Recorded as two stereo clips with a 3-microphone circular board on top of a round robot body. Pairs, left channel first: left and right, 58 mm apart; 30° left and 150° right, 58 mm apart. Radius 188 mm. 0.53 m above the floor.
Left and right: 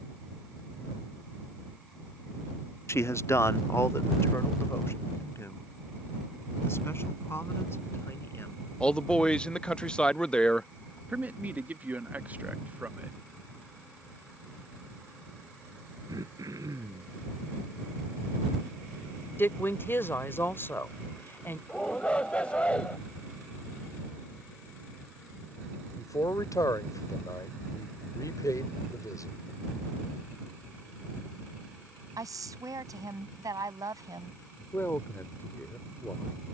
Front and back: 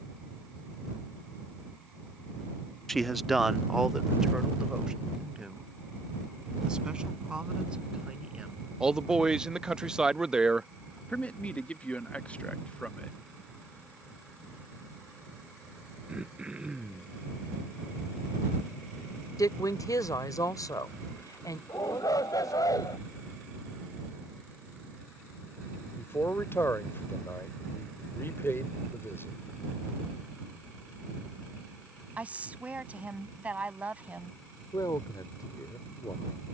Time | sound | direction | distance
2.9 | a man speaking | 115° left | ?
8.8 | a man speaking | 145° left | ?
11.1 | a man speaking | 35° right | ?
16.1 | throat clearing | 75° right | ?
19.4 | a woman speaking | 40° left | ?
21.7 | a shout | 20° left | ?
26.0 | a man speaking | 80° left | ?
32.2 | a woman speaking | 85° right | ?
34.7 | a man speaking | 40° left | ?